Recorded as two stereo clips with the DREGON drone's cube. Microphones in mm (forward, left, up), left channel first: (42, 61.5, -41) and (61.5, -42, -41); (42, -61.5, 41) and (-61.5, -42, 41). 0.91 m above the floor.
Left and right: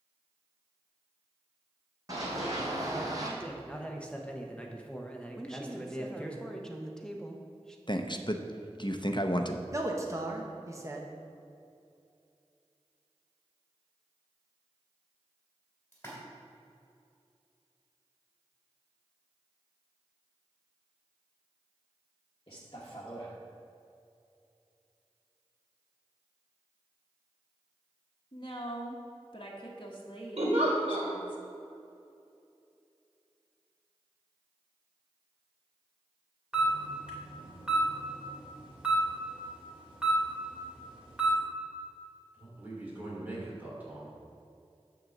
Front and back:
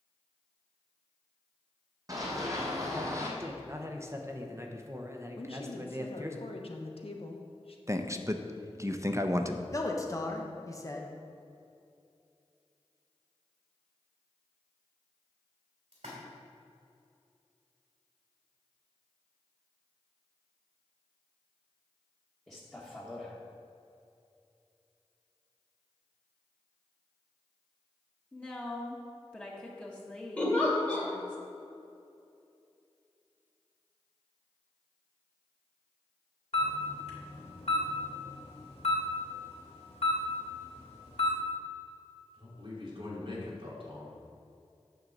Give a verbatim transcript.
Not having slept any the night before and having When she passed through would a day set of our fear. porridge on the table, Thanks, but do you think I want to? Go it, Star, he said. Estafadora. No, but I could go slave, he responds. I don't believe he's going to make it, thought Tom.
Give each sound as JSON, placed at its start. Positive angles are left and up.
{"t": 2.1, "sound": "running footsteps", "azimuth_deg": -135, "distance_m": 2.5}
{"t": 3.4, "sound": "a man speaking", "azimuth_deg": 160, "distance_m": 0.8}
{"t": 5.4, "sound": "a woman speaking", "azimuth_deg": 15, "distance_m": 1.0}
{"t": 7.9, "sound": "a man speaking", "azimuth_deg": 115, "distance_m": 0.6}
{"t": 9.7, "sound": "a man speaking", "azimuth_deg": -45, "distance_m": 1.0}
{"t": 15.9, "sound": "a splash", "azimuth_deg": 170, "distance_m": 2.5}
{"t": 22.5, "sound": "a man speaking", "azimuth_deg": 65, "distance_m": 1.1}
{"t": 28.3, "sound": "a woman speaking", "azimuth_deg": 70, "distance_m": 1.0}
{"t": 30.4, "sound": "a giggle", "azimuth_deg": -90, "distance_m": 2.0}
{"t": 36.5, "sound": "a camera shutter", "azimuth_deg": 0, "distance_m": 2.5}
{"t": 42.3, "sound": "a man speaking", "azimuth_deg": -155, "distance_m": 2.5}